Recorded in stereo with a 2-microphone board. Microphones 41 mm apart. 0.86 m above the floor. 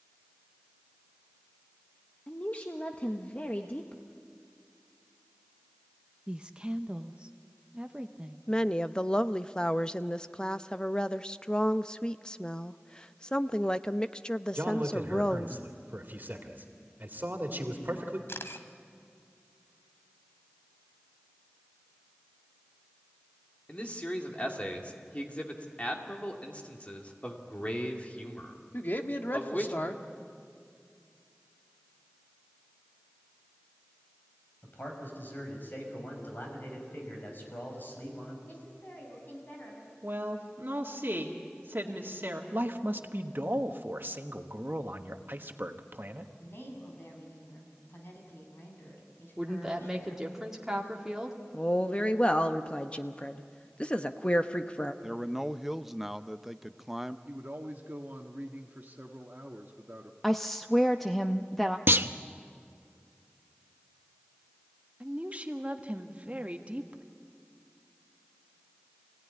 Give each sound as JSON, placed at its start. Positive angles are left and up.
{"t": 2.3, "sound": "a woman speaking", "side_deg": 35, "distance_m": 1.1}
{"t": 6.3, "sound": "a woman speaking", "side_deg": -25, "distance_m": 0.9}
{"t": 8.5, "sound": "a woman speaking", "side_deg": 20, "distance_m": 0.6}
{"t": 14.6, "sound": "a man speaking", "side_deg": -50, "distance_m": 2.5}
{"t": 18.3, "sound": "a camera shutter", "side_deg": 75, "distance_m": 1.7}
{"t": 23.7, "sound": "a man speaking", "side_deg": 30, "distance_m": 2.5}
{"t": 28.7, "sound": "a man speaking", "side_deg": 50, "distance_m": 1.5}
{"t": 34.6, "sound": "a man speaking", "side_deg": 50, "distance_m": 6.0}
{"t": 38.5, "sound": "a woman speaking", "side_deg": 45, "distance_m": 6.5}
{"t": 40.0, "sound": "a woman speaking", "side_deg": -50, "distance_m": 2.0}
{"t": 42.5, "sound": "a man speaking", "side_deg": -55, "distance_m": 1.3}
{"t": 46.4, "sound": "a woman speaking", "side_deg": 65, "distance_m": 6.0}
{"t": 49.4, "sound": "a woman speaking", "side_deg": -10, "distance_m": 1.8}
{"t": 51.5, "sound": "a woman speaking", "side_deg": 30, "distance_m": 0.9}
{"t": 55.0, "sound": "a man speaking", "side_deg": -5, "distance_m": 0.6}
{"t": 57.3, "sound": "a man speaking", "side_deg": -50, "distance_m": 1.5}
{"t": 60.2, "sound": "a woman speaking", "side_deg": 5, "distance_m": 0.7}
{"t": 61.9, "sound": "a clunk", "side_deg": -60, "distance_m": 0.7}
{"t": 65.0, "sound": "a woman speaking", "side_deg": -35, "distance_m": 1.5}